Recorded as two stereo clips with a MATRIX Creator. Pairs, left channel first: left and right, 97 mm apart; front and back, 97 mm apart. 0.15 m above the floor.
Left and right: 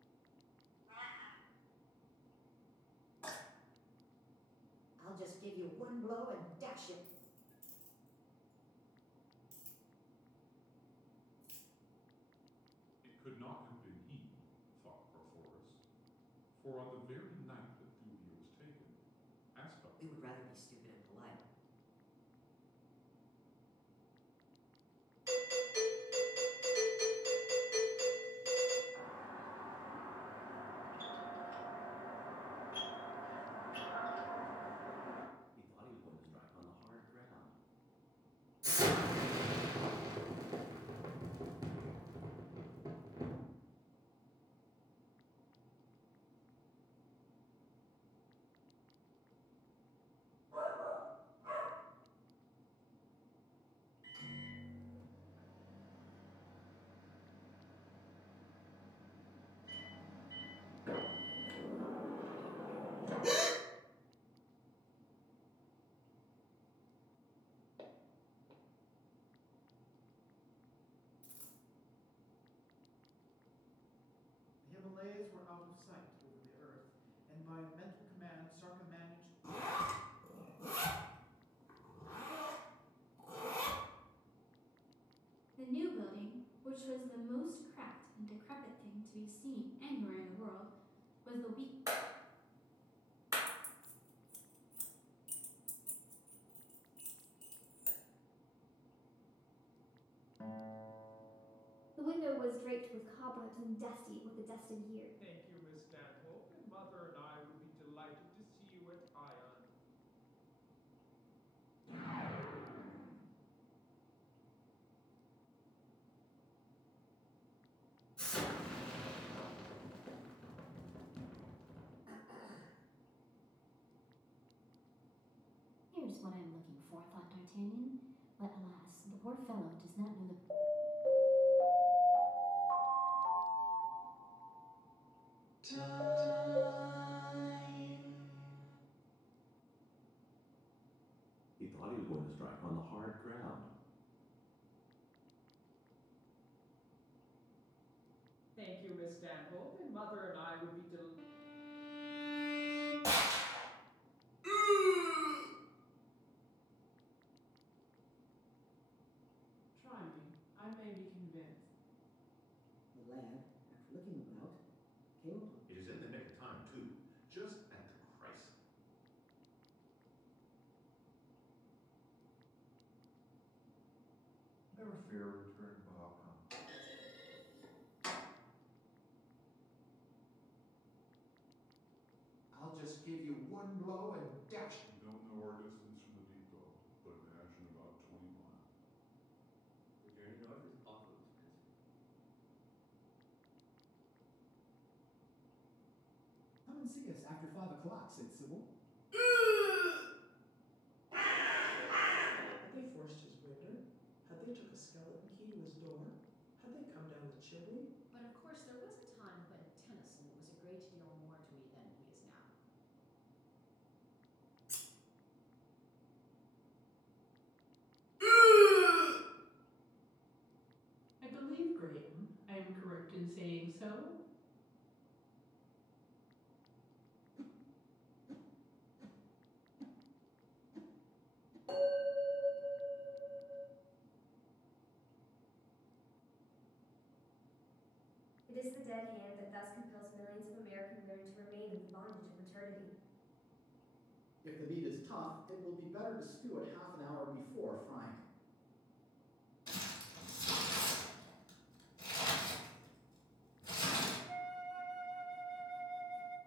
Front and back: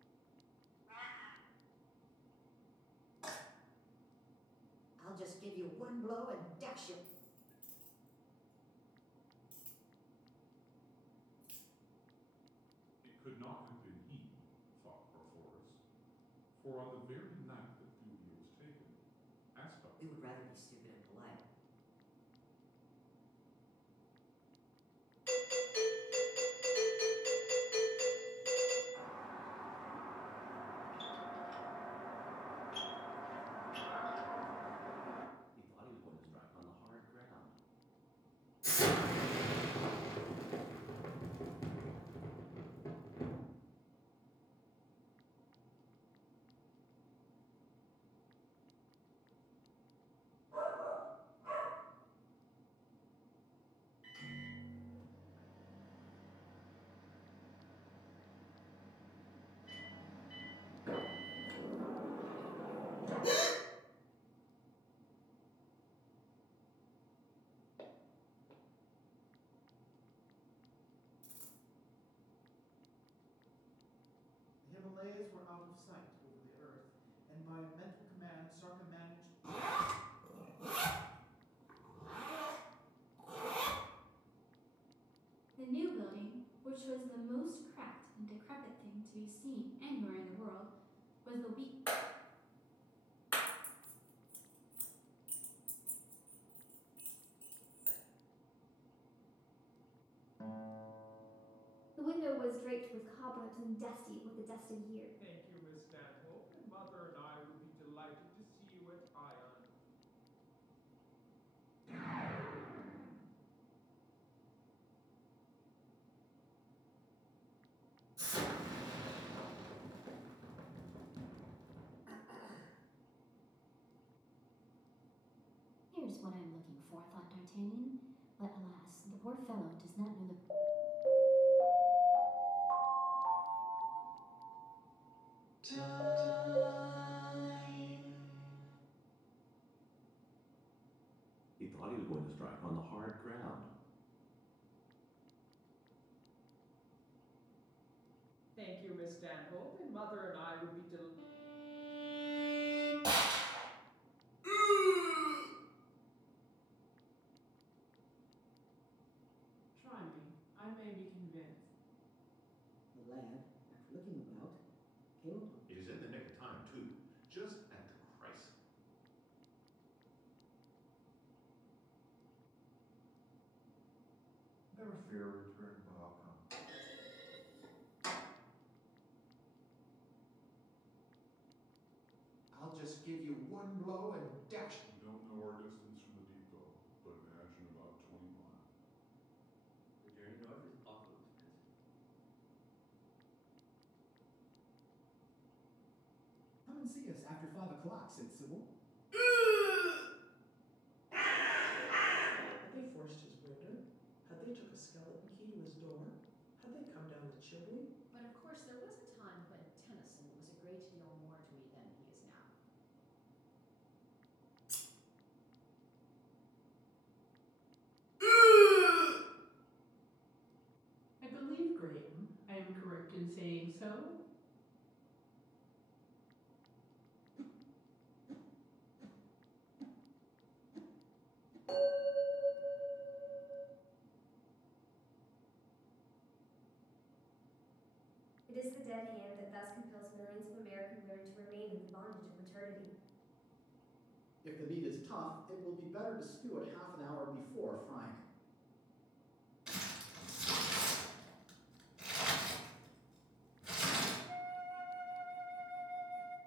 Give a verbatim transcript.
I'll just give you one blow and dash you. It could not have been he, thought Prophorus, for on the very night that Thuvia was taken, Aspa... We would rather be stupid and polite. The Himalayas were out of sight over the earth, and by mental command, Sarka managed... The new building, which was the most cracked and decrepit thing to be seen anywhere in the world, was the weak... The window was draped with cobwebs and dusty with the dust of years. Thank you, Miss Stanhope, and Mother and I would be delighted to see you at Ion. Here's what I'm looking for, thought D'Artagnan, but alas, the poor fellow does not know the... Time. He thought he was going to strike on the hard ground. Thank you, Miss Stanhope, and Mother and I would be delighted. Try me. I may be convinced. The lad, after looking about, came upon. It is in the nick of time, too, just at the crisis. Never fear, return, but I'll come. I'll just give you one blow and dash. You don't know our distance from the depot, but imagine about twenty miles. The journey north is awfully expensive. Come and see us after five o'clock, said Sybil. Had they forced his window? Had they took a skeleton key to his door? Had they come down the chimney? But of course, there was a time when Tennyson was a great deal more to me than he is now. I believe, Graham, I am correct in saying so. It is the dead hand that thus compels millions of American women to remain in the bondage of maternity. If the meat is tough, it will be better to stew it half an hour before frying.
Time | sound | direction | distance
0.9 | a cat meowing | 105° right | 1.3 m
3.2 | frying | 105° left | 1.6 m
5.0 | a man speaking | 95° right | 1.5 m
7.0 | keys jangling | 120° right | 0.9 m
13.0 | a man speaking | 165° left | 1.3 m
20.0 | a man speaking | 10° left | 1.5 m
25.3 | a doorbell | 60° right | 2.0 m
28.9 | a doorbell | 90° right | 2.0 m
35.6 | a man speaking | 100° right | 1.6 m
38.6 | an explosion | 50° right | 0.9 m
50.5 | a shout | 125° right | 1.5 m
54.0 | a microwave | 105° right | 1.7 m
60.9 | a sliding door | 135° right | 1.5 m
63.2 | a gasp | 5° right | 0.5 m
67.8 | footsteps | 55° right | 1.0 m
71.2 | a dropped coin | 140° left | 0.6 m
74.6 | a man speaking | 25° left | 1.3 m
79.4 | a zipper | 70° left | 0.9 m
85.6 | a woman speaking | 135° left | 1.3 m
91.9 | a clap | 60° right | 1.5 m
93.5 | keys jangling | 10° left | 0.8 m
100.4 | a guitar | 30° left | 0.6 m
102.0 | a woman speaking | 95° right | 1.2 m
105.2 | a woman speaking | 20° left | 1.0 m
111.9 | a whoosh | 85° left | 0.6 m
118.2 | an explosion | 165° left | 1.1 m
122.1 | throat clearing | 110° right | 1.1 m
125.9 | a woman speaking | 85° right | 1.1 m
130.5 | an alarm | 130° left | 1.2 m
135.6 | singing | 60° left | 1.2 m
141.6 | a man speaking | 75° left | 1.2 m
148.6 | a woman speaking | 65° left | 1.7 m
151.2 | a violin | 5° left | 0.5 m
153.0 | a gunshot | 140° right | 1.1 m
154.4 | a scream | 15° right | 1.4 m
159.8 | a woman speaking | 65° left | 1.8 m
162.9 | a man speaking | 70° left | 1.4 m
165.7 | a man speaking | 115° right | 1.8 m
174.7 | a man speaking | 130° left | 1.1 m
176.5 | a clunk | 25° left | 1.7 m
182.5 | a man speaking | 100° left | 1.7 m
184.9 | a man speaking | 120° right | 1.9 m
190.0 | a man speaking | 70° right | 2.0 m
196.7 | a man speaking | 85° left | 1.5 m
199.1 | a scream | 70° right | 1.9 m
201.1 | a bird | 75° right | 2.0 m
202.6 | a woman speaking | 65° right | 1.9 m
208.1 | a woman speaking | 175° right | 1.5 m
214.7 | scissors | 135° right | 1.1 m
218.2 | a scream | 45° left | 1.9 m
221.2 | a woman speaking | 20° right | 1.8 m
227.4 | a whoosh | 135° right | 0.5 m
231.7 | a bell | 75° right | 1.9 m
238.5 | a woman speaking | 95° left | 1.8 m
244.4 | a man speaking | 100° right | 1.9 m
249.7 | crumpling | 100° left | 1.4 m
254.3 | a flute | 165° right | 0.7 m